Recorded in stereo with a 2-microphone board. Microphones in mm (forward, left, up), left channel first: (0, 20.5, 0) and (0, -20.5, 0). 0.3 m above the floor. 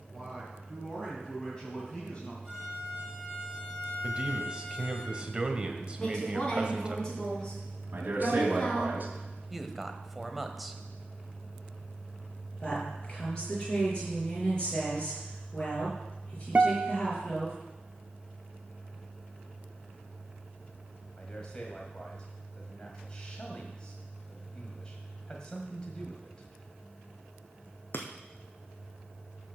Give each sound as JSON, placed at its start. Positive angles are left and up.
{"t": 0.1, "sound": "a man speaking", "side_deg": 0, "distance_m": 3.5}
{"t": 2.4, "sound": "a violin", "side_deg": 0, "distance_m": 6.5}
{"t": 4.0, "sound": "a man speaking", "side_deg": -25, "distance_m": 1.4}
{"t": 6.0, "sound": "a woman speaking", "side_deg": 20, "distance_m": 3.0}
{"t": 7.9, "sound": "a man speaking", "side_deg": -45, "distance_m": 2.0}
{"t": 9.5, "sound": "a man speaking", "side_deg": -5, "distance_m": 1.2}
{"t": 12.6, "sound": "a woman speaking", "side_deg": 20, "distance_m": 6.0}
{"t": 16.6, "sound": "a guitar", "side_deg": -35, "distance_m": 0.5}
{"t": 21.2, "sound": "a man speaking", "side_deg": 20, "distance_m": 1.7}
{"t": 27.9, "sound": "breaking glass", "side_deg": 60, "distance_m": 1.8}